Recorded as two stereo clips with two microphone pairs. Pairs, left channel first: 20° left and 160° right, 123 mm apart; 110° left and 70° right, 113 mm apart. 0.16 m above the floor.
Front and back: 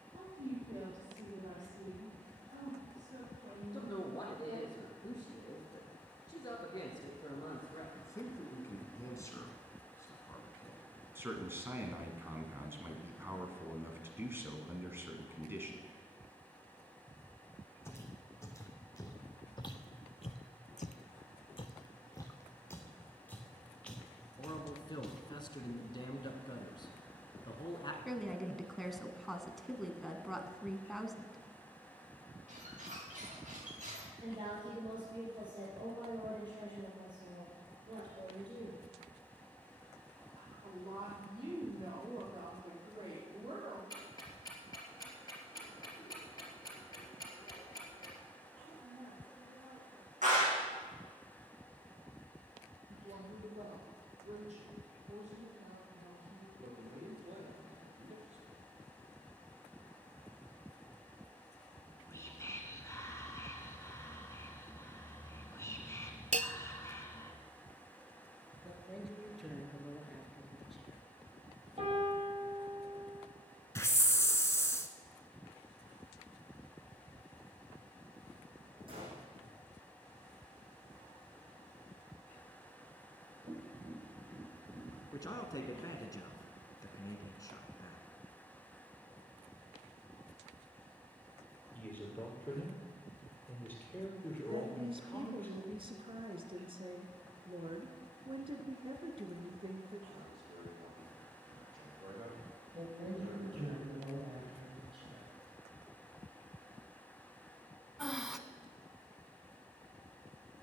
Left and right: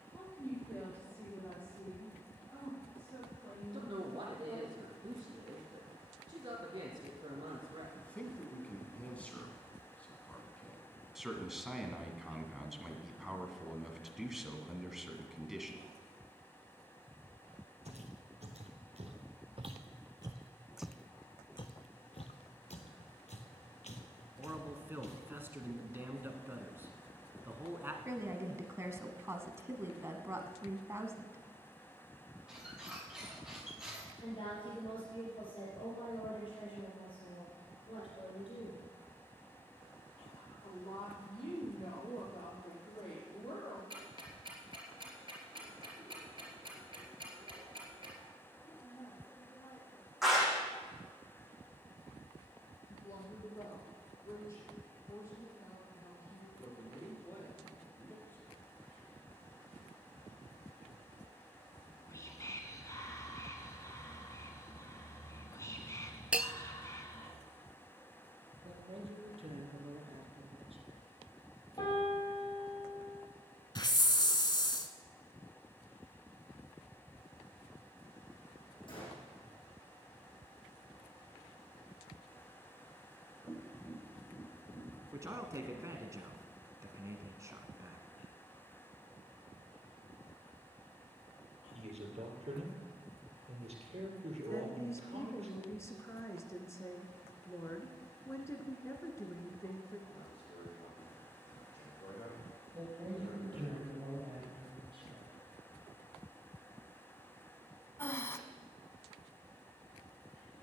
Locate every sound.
0.1 s a woman speaking: 175° right, 6.5 m
3.7 s a woman speaking: 30° right, 1.9 m
8.0 s a man speaking: 45° left, 1.4 m
11.2 s a man speaking: 145° right, 1.5 m
17.9 s footsteps: 50° right, 2.5 m; by 25.3 s 105° left, 3 m
24.4 s a man speaking: 10° right, 1.5 m
28.1 s a woman speaking: 70° right, 1.1 m
32.5 s a squeak: 155° right, 4.5 m
34.2 s a woman speaking: 150° left, 4.5 m
40.4 s a woman speaking: 150° left, 6.5 m
43.9 s ticking: 35° right, 3.5 m
48.6 s a woman speaking: 165° left, 6.5 m
50.2 s a clap: 155° right, 6 m
52.9 s a woman speaking: 175° left, 6.5 m
56.6 s a man speaking: 175° right, 4.5 m
61.7 s whispering: 70° left, 1.7 m
66.3 s a bell: 145° right, 0.6 m
68.6 s a man speaking: 70° right, 2.5 m
71.8 s a piano: 165° left, 4 m
73.8 s a hiss: 80° left, 0.9 m
78.9 s a gunshot: 155° left, 6 m
83.4 s tapping: 135° right, 7 m
85.1 s a man speaking: 25° right, 1.3 m
91.7 s a man speaking: 55° right, 3 m
94.5 s a woman speaking: 170° left, 1.7 m
100.1 s a man speaking: 155° left, 5.5 m
102.7 s a man speaking: 120° right, 5 m
108.0 s breathing: 120° left, 0.8 m